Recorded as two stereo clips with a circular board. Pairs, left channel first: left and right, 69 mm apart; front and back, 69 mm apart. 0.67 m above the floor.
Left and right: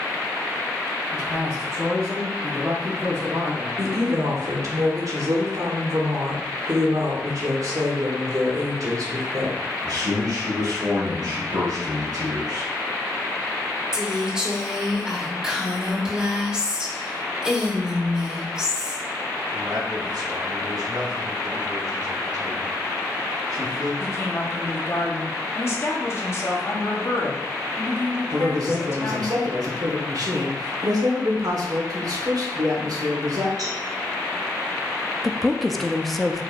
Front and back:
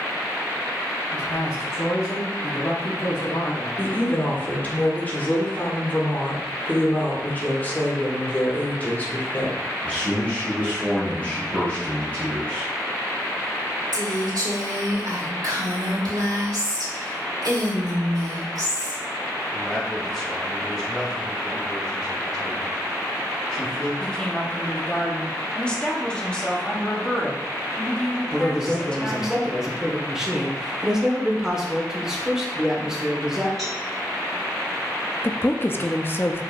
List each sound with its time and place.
1.1 s a man speaking: 20° right, 3 m
3.8 s a woman speaking: 60° right, 1.8 m
9.8 s a man speaking: 70° right, 3 m
13.9 s a woman speaking: 170° right, 2 m
19.5 s a man speaking: 85° right, 3 m
24.0 s a woman speaking: 70° left, 1.3 m
28.3 s a man speaking: 100° right, 1.9 m
33.6 s a cowbell: 85° right, 3.5 m
35.2 s a woman speaking: straight ahead, 0.6 m